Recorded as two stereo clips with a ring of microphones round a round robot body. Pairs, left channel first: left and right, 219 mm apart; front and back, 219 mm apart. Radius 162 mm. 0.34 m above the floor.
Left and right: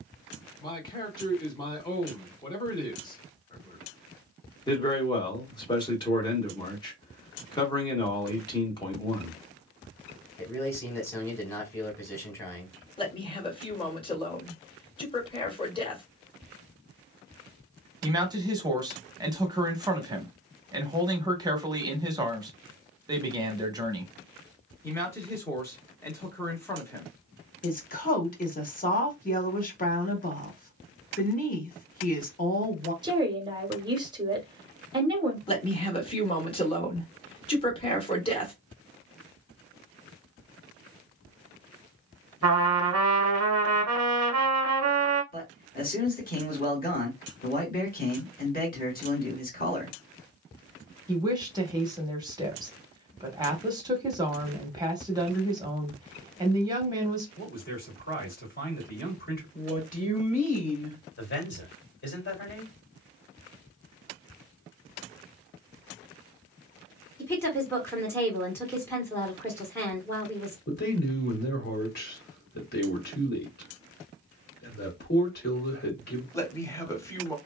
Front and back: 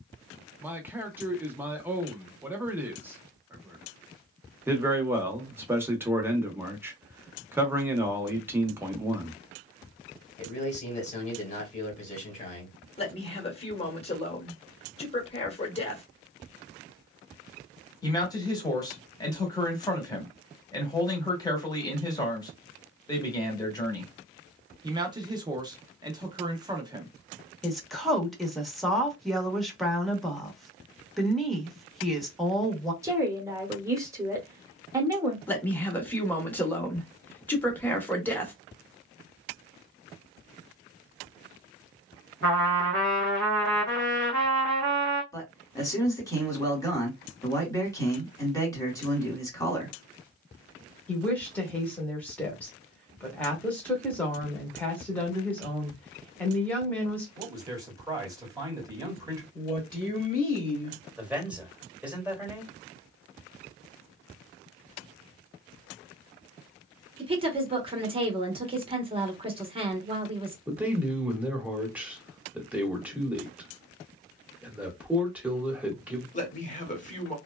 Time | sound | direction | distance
0.6 | a man speaking | 115° left | 0.9 m
4.7 | a man speaking | 120° left | 0.8 m
10.4 | a man speaking | 20° left | 1.5 m
13.0 | a man speaking | 40° left | 1.3 m
18.0 | a man speaking | 45° right | 0.9 m
24.8 | a man speaking | 145° left | 0.8 m
27.6 | a woman speaking | 90° left | 1.0 m
33.0 | a woman speaking | 125° right | 0.9 m
35.5 | a man speaking | 70° left | 1.0 m
42.4 | a trumpet | 120° right | 0.7 m
45.3 | a man speaking | 70° left | 1.8 m
51.1 | a woman speaking | 70° right | 0.9 m
57.4 | a man speaking | 110° left | 1.7 m
59.5 | a woman speaking | 45° left | 1.4 m
61.2 | a man speaking | 100° left | 1.8 m
67.2 | a woman speaking | 155° left | 1.0 m
70.7 | a man speaking | 100° left | 1.6 m
76.3 | a man speaking | 20° left | 1.2 m